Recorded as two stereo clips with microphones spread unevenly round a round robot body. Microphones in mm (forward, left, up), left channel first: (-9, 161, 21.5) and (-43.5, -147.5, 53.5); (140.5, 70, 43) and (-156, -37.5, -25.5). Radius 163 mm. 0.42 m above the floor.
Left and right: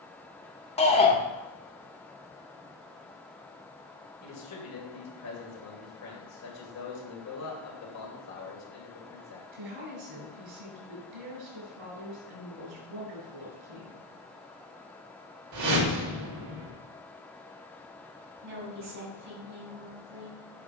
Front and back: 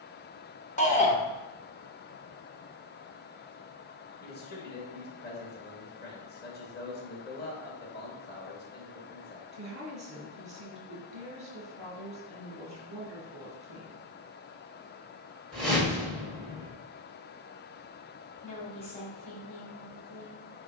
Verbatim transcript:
It is attributed due to presence among his friends, such as those in the Villa of the Font Flowers and Coquetset. To Hyacinth he seemed the dearest of fathers and the most wonderful of kin. No, we sent Finlay probably.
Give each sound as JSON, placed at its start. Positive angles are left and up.
{"t": 0.8, "sound": "a shout", "azimuth_deg": 85, "distance_m": 1.2}
{"t": 4.2, "sound": "a man speaking", "azimuth_deg": 85, "distance_m": 2.0}
{"t": 9.5, "sound": "a woman speaking", "azimuth_deg": -105, "distance_m": 3.5}
{"t": 15.5, "sound": "a whoosh", "azimuth_deg": -75, "distance_m": 1.9}
{"t": 18.4, "sound": "a woman speaking", "azimuth_deg": -55, "distance_m": 2.5}